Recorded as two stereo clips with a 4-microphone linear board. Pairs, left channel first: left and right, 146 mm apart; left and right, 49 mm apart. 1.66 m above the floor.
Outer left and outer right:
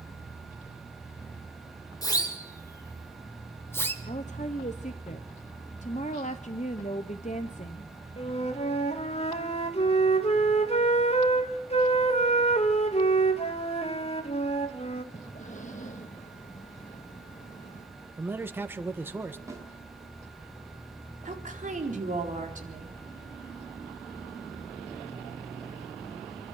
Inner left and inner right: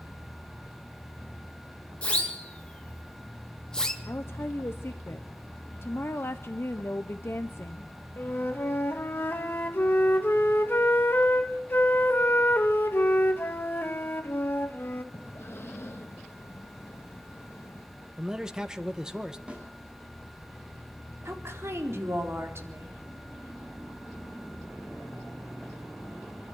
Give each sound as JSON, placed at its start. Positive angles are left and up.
{"t": 2.0, "sound": "a siren", "side_deg": 25, "distance_m": 3.5}
{"t": 4.0, "sound": "a woman speaking", "side_deg": 55, "distance_m": 1.0}
{"t": 8.2, "sound": "a flute", "side_deg": 45, "distance_m": 1.9}
{"t": 15.1, "sound": "breathing", "side_deg": 60, "distance_m": 1.9}
{"t": 18.2, "sound": "a man speaking", "side_deg": -15, "distance_m": 1.7}
{"t": 19.5, "sound": "a snare drum", "side_deg": -20, "distance_m": 5.5}
{"t": 21.2, "sound": "a woman speaking", "side_deg": -65, "distance_m": 4.0}